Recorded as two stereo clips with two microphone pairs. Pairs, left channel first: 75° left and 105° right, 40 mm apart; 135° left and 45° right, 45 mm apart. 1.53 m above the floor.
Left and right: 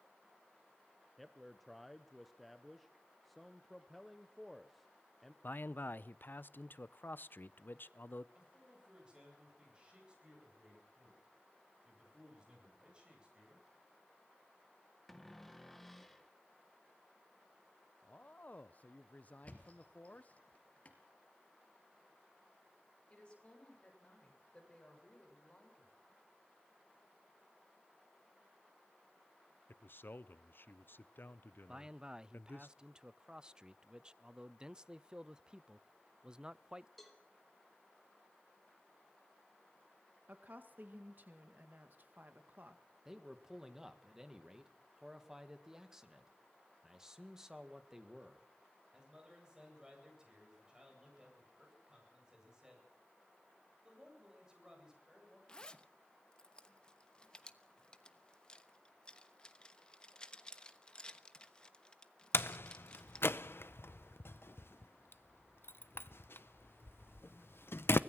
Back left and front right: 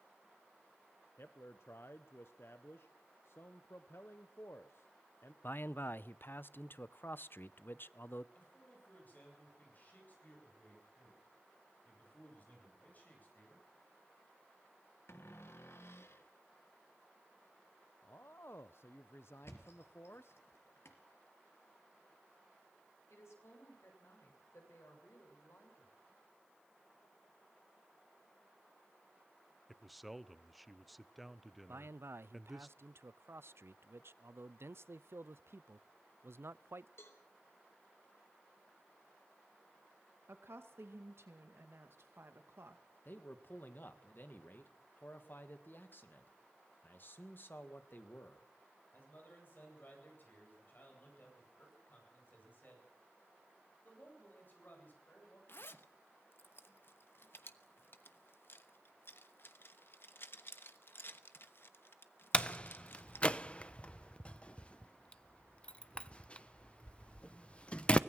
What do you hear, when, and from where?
1.2 s a man speaking: 160° left, 0.9 m
5.4 s a man speaking: 100° left, 0.7 m
8.3 s a man speaking: 170° right, 9.5 m
15.1 s a cupboard door: 160° left, 1.6 m
18.0 s a man speaking: 120° left, 0.6 m
19.4 s a thud: 125° left, 3.5 m
23.1 s a woman speaking: 135° left, 7 m
29.7 s a man speaking: 45° left, 0.8 m
31.7 s a man speaking: 40° right, 0.5 m
37.0 s a cowbell: 160° left, 3 m
40.3 s a woman speaking: 65° right, 2.0 m
43.0 s a man speaking: 175° left, 1.9 m
48.9 s a man speaking: straight behind, 8.5 m
55.5 s a zipper: 135° left, 1.1 m
62.3 s a door slam: 75° left, 0.8 m